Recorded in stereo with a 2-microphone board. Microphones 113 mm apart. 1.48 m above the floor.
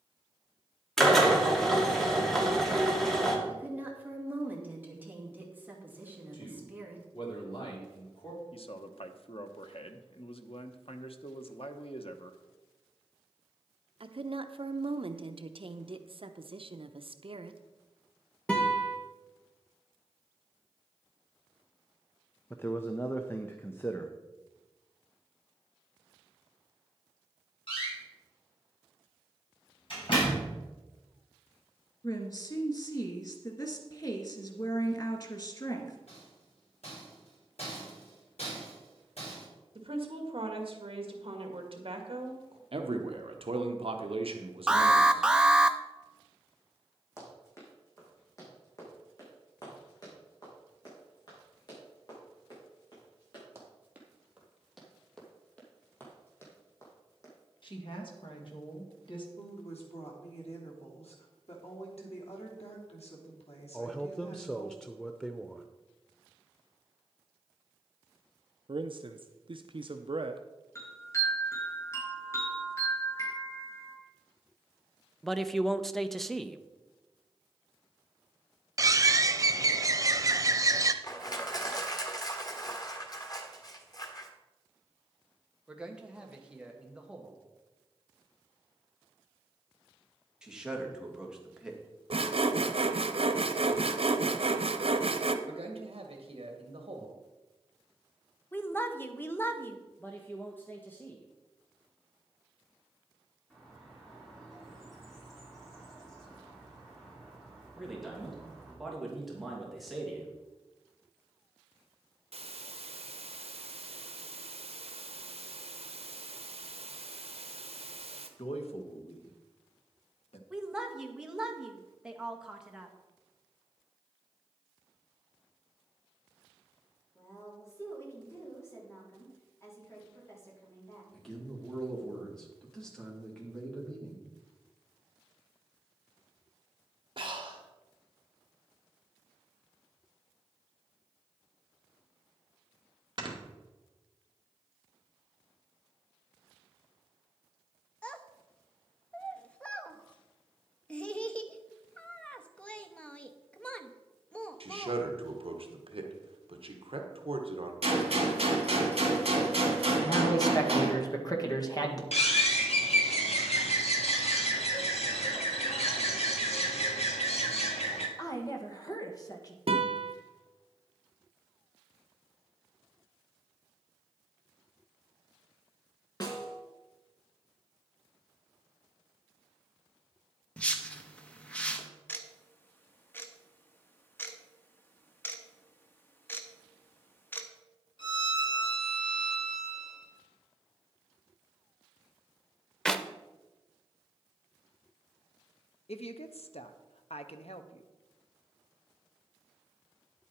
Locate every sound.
1.0 s a drill: 5° left (ahead or behind), 2.5 m
3.5 s a woman speaking: 15° right (ahead or behind), 2.5 m
6.3 s a man speaking: 50° left (ahead or behind), 3.5 m
8.5 s a man speaking: 65° left (ahead or behind), 0.9 m
14.0 s a woman speaking: 60° right (ahead or behind), 0.7 m
18.5 s a guitar: 10° left (ahead or behind), 1.7 m
22.5 s a man speaking: 20° left (ahead or behind), 0.6 m
27.7 s a door slam: 55° left (ahead or behind), 5.5 m
32.0 s a woman speaking: 40° left (ahead or behind), 1.9 m
36.1 s a rattle: 80° left, 5.5 m
39.8 s a woman speaking: 60° right (ahead or behind), 1.9 m
42.7 s a man speaking: 65° right (ahead or behind), 0.9 m
44.7 s an alarm: 10° right (ahead or behind), 0.6 m
47.2 s running footsteps: 25° left (ahead or behind), 4.5 m; by 53.4 s 45° left (ahead or behind), 7.5 m
53.5 s running footsteps: 25° right (ahead or behind), 2.5 m; by 57.3 s 30° left (ahead or behind), 4 m
57.6 s a woman speaking: 55° left (ahead or behind), 2.5 m
59.4 s a woman speaking: 80° left, 3 m
63.7 s a man speaking: 5° left (ahead or behind), 0.6 m
68.7 s a man speaking: 55° right (ahead or behind), 0.6 m
70.8 s a chime: 25° left (ahead or behind), 4 m
75.2 s a man speaking: 5° left (ahead or behind), 0.7 m
78.8 s a bird: 35° right (ahead or behind), 0.6 m
81.0 s crushing: 40° left (ahead or behind), 1.4 m
85.7 s a man speaking: 10° right (ahead or behind), 1.6 m
90.4 s a man speaking: 5° right (ahead or behind), 2 m
92.1 s sawing: 70° right (ahead or behind), 0.8 m
95.5 s a man speaking: 65° right (ahead or behind), 1.8 m
98.5 s a woman speaking: 20° left (ahead or behind), 1.0 m
100.0 s a man speaking: 20° left (ahead or behind), 1.1 m
103.5 s a bird: 5° left (ahead or behind), 4.5 m
107.8 s a man speaking: centre (ahead or behind), 2.5 m
112.3 s a hiss: 75° right (ahead or behind), 1.0 m
118.4 s a man speaking: 75° left (ahead or behind), 1.3 m
120.5 s a woman speaking: 5° right (ahead or behind), 1.5 m
127.2 s a woman speaking: 25° left (ahead or behind), 3.5 m
131.1 s a man speaking: 5° left (ahead or behind), 3.5 m
137.2 s breathing: 50° right (ahead or behind), 2 m
143.2 s snoring: 45° right (ahead or behind), 2.5 m
148.0 s a child speaking: 10° left (ahead or behind), 0.8 m
154.6 s a man speaking: 60° right (ahead or behind), 1.4 m
157.8 s a gunshot: 70° right (ahead or behind), 2.5 m
160.0 s a man speaking: 40° left (ahead or behind), 1.7 m
162.1 s a bird: 85° left, 1.5 m
168.2 s a woman speaking: 35° left (ahead or behind), 1.6 m
169.7 s a guitar: 65° right (ahead or behind), 1.0 m
176.2 s a snare drum: 40° left (ahead or behind), 1.9 m
180.6 s a whoosh: 10° left (ahead or behind), 1.1 m
182.1 s ticking: 20° left (ahead or behind), 1.0 m
188.0 s a violin: 50° left (ahead or behind), 5 m
192.8 s a clap: 5° left (ahead or behind), 0.6 m
195.9 s a woman speaking: 75° left (ahead or behind), 0.8 m